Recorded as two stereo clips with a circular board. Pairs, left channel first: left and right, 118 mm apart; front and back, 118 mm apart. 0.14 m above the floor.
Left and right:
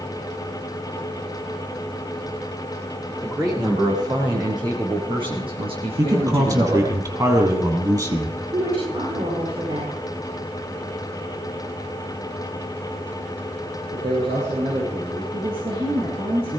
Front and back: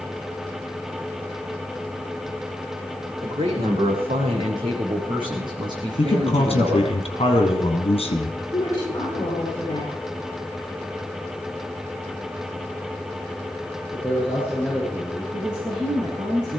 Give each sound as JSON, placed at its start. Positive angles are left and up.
{"t": 3.2, "sound": "a man speaking", "azimuth_deg": -150, "distance_m": 7.0}
{"t": 6.0, "sound": "a man speaking", "azimuth_deg": -30, "distance_m": 3.5}
{"t": 8.5, "sound": "a woman speaking", "azimuth_deg": -60, "distance_m": 9.0}
{"t": 13.9, "sound": "a man speaking", "azimuth_deg": -100, "distance_m": 8.5}
{"t": 15.3, "sound": "a woman speaking", "azimuth_deg": -130, "distance_m": 6.5}